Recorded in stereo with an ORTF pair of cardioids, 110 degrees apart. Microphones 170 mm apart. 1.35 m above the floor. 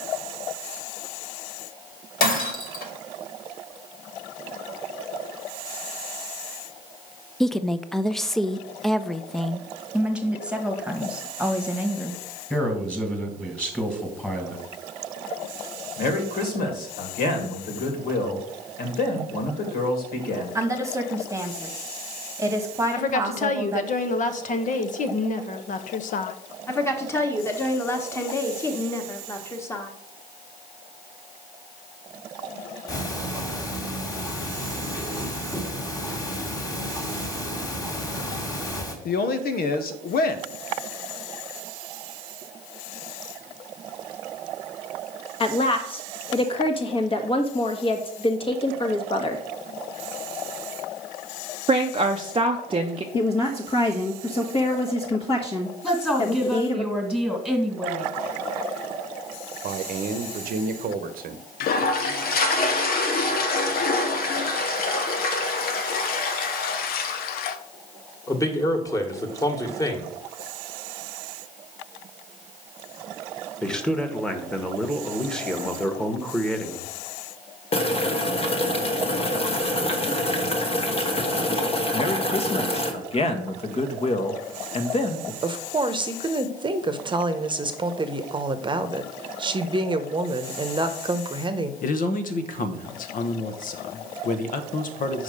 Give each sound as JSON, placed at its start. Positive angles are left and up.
{"t": 2.2, "sound": "breaking glass", "azimuth_deg": 65, "distance_m": 2.0}
{"t": 7.4, "sound": "a woman speaking", "azimuth_deg": 0, "distance_m": 0.5}
{"t": 9.9, "sound": "a woman speaking", "azimuth_deg": -5, "distance_m": 1.4}
{"t": 12.5, "sound": "a man speaking", "azimuth_deg": 5, "distance_m": 2.0}
{"t": 16.0, "sound": "a man speaking", "azimuth_deg": 70, "distance_m": 2.0}
{"t": 20.6, "sound": "a woman speaking", "azimuth_deg": -20, "distance_m": 1.2}
{"t": 22.9, "sound": "a woman speaking", "azimuth_deg": 50, "distance_m": 0.9}
{"t": 26.7, "sound": "a woman speaking", "azimuth_deg": 15, "distance_m": 1.5}
{"t": 32.9, "sound": "ticking", "azimuth_deg": 20, "distance_m": 1.9}
{"t": 39.0, "sound": "a woman speaking", "azimuth_deg": 70, "distance_m": 0.8}
{"t": 45.4, "sound": "a woman speaking", "azimuth_deg": 35, "distance_m": 1.3}
{"t": 51.7, "sound": "a woman speaking", "azimuth_deg": -35, "distance_m": 0.6}
{"t": 53.1, "sound": "a woman speaking", "azimuth_deg": 35, "distance_m": 1.2}
{"t": 55.8, "sound": "a woman speaking", "azimuth_deg": 5, "distance_m": 2.0}
{"t": 59.6, "sound": "a man speaking", "azimuth_deg": -65, "distance_m": 0.9}
{"t": 61.6, "sound": "a toilet flushing", "azimuth_deg": 70, "distance_m": 0.8}
{"t": 68.3, "sound": "a man speaking", "azimuth_deg": 20, "distance_m": 1.7}
{"t": 73.6, "sound": "a man speaking", "azimuth_deg": 5, "distance_m": 1.4}
{"t": 77.7, "sound": "boiling", "azimuth_deg": 40, "distance_m": 1.4}
{"t": 81.9, "sound": "a man speaking", "azimuth_deg": 40, "distance_m": 1.2}
{"t": 85.4, "sound": "a woman speaking", "azimuth_deg": -30, "distance_m": 0.9}
{"t": 91.8, "sound": "a man speaking", "azimuth_deg": 55, "distance_m": 1.0}